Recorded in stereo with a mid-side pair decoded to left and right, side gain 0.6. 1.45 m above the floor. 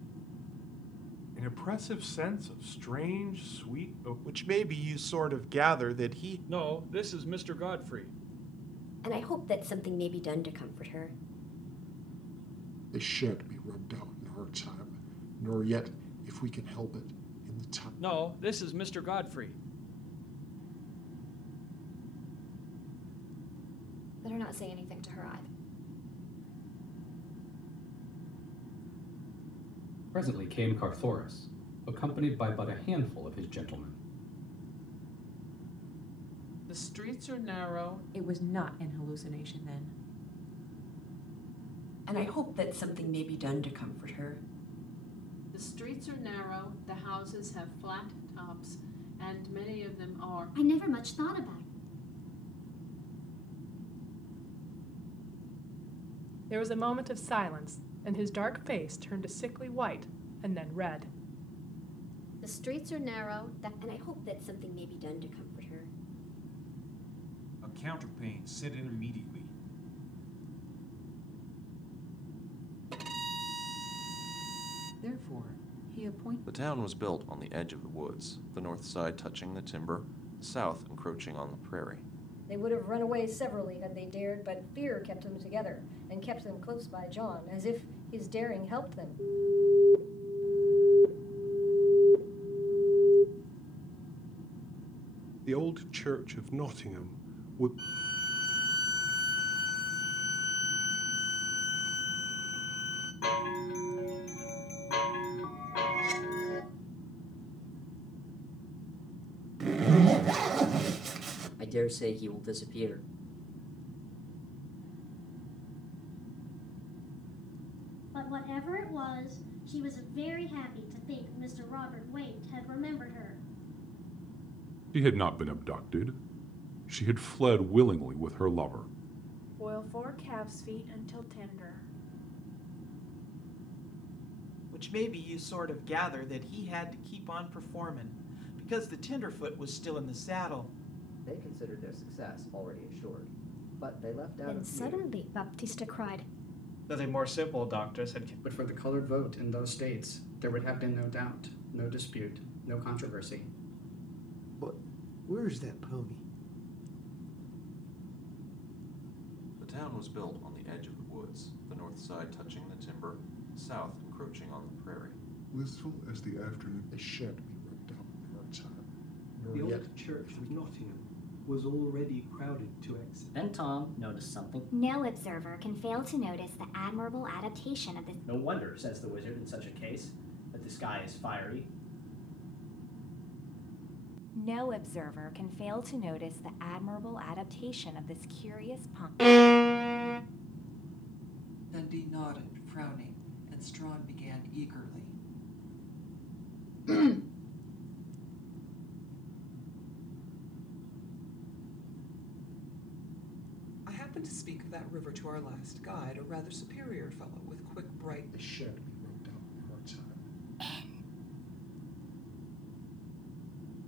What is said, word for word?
An oppressive sense of strange, sweet... Which maybe you sort of gather that he... No, this is Mister Godfrey. And I hope that something may be done to comfort her. This shan't be rubbed out in our time, nor yet, if we can help it, in the time... No, this is Mister Godfrey. Better not say anything to her either. Presently came Carthoris, accompanied by but a handful of his gentlemen. The streets are narrow. It was not an hallucination then. And I hope that something may be done to comfort her. The streets are narrow, the houses have flat tops, and many of them are... I never much thought about it. There was a moment of silence, and his dark face turned a sickly white, and then red. The streets are narrow, that, and I hope that something may be done to comfort her. A counterpane, sit in immediately. Therefore, he appointed... The town was built on the edge of the woods, the north side touching the timber, the south encroaching on the prairie. They would have run away severally had they dared, but fear kept them together, and kept them close by John, as if his daring helped them. The old church of Nottingham would... I dare say he will disappear. But whatever it was, she was very happy to think Mister Robert Waite had remembered her. She had not been abducted. She had fled willingly with her lover. Boil four calves' feet until tender. Which maybe you sort of gather that he had to keep on performing, because the tenderfoot was still in the saddle. They considered their success already assured, but they left out Then suddenly Baptista cried. Nothing more simple, Doctor said. But for the colored vote in those states, there would have been no doubt, no dispute, no controversy. But where's that pony? The town was built on the edge of the woods, the north side touching the timber, the south encroaching on the prairie. Blissful as the afternoon, they shan't be rubbed out in our time. Nor the yet old church of Nottingham was already crowded to exit. Then Tom noticed something. No observer can fail to notice the admirable adaptation of this. No wonder, says the wizard in such a case, that the sky is fiery. No observer can fail to notice the admirable adaptation of this curious punk. Dundee nodded, frowning, and Strawn began eagerly. I happened to speak of that river to our last guide, a rather superior fellow with quick, bright... The shed we wrote down in our time.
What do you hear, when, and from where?
1.4 s a man speaking: 45° left, 1.2 m
4.2 s a man speaking: 35° right, 0.6 m
6.5 s a man speaking: 40° right, 0.6 m
9.0 s a woman speaking: 55° left, 1.0 m
12.9 s a man speaking: 25° right, 1.2 m
18.0 s a man speaking: 50° left, 0.7 m
24.2 s a woman speaking: 55° left, 2 m
30.1 s a man speaking: 60° left, 2.5 m
36.7 s a woman speaking: 25° left, 1.7 m
38.1 s a woman speaking: 15° left, 1.7 m
42.1 s a woman speaking: 60° left, 2.5 m
45.5 s a woman speaking: 65° left, 2.5 m
50.5 s a woman speaking: 65° left, 3.5 m
56.5 s a woman speaking: 15° right, 1.0 m
62.4 s a woman speaking: 25° left, 1.2 m
63.8 s a woman speaking: 60° left, 1.8 m
67.6 s a man speaking: 5° left, 1.6 m
72.9 s a violin: 30° right, 0.8 m
75.0 s a woman speaking: 5° left, 1.2 m
76.5 s a man speaking: straight ahead, 0.6 m
82.5 s a woman speaking: 35° left, 1.8 m
89.2 s an alarm: 65° left, 1.5 m
95.5 s a man speaking: 20° right, 0.6 m
97.8 s a violin: 65° left, 1.8 m
103.2 s a chime: 70° left, 4 m
109.6 s a zipper: 35° right, 0.8 m
111.6 s a man speaking: 45° left, 1.5 m
118.1 s a woman speaking: 70° left, 3.5 m
124.9 s a man speaking: 25° right, 0.5 m
129.6 s a woman speaking: 65° left, 2.5 m
134.7 s a man speaking: 45° left, 1.4 m
141.3 s a man speaking: 50° left, 1.5 m
144.5 s a woman speaking: 55° left, 1.1 m
146.9 s a man speaking: 40° left, 1.4 m
148.4 s a man speaking: 70° left, 3.5 m
154.6 s a man speaking: 5° right, 0.9 m
159.6 s a man speaking: 60° left, 2.0 m
165.5 s a man speaking: 60° left, 2.5 m
166.9 s a man speaking: 50° left, 1.3 m
169.5 s a man speaking: 70° left, 3.5 m
173.3 s a man speaking: 60° left, 3 m
174.7 s a woman speaking: 60° left, 1.8 m
178.3 s a man speaking: 70° left, 3.5 m
184.3 s a woman speaking: 30° left, 0.8 m
189.2 s a violin: 5° left, 1.2 m
191.7 s a woman speaking: 70° left, 3.5 m
196.9 s throat clearing: 65° left, 1.7 m
203.9 s a woman speaking: 50° left, 1.9 m
208.3 s a man speaking: 65° left, 3.5 m
210.6 s whispering: 25° right, 1.1 m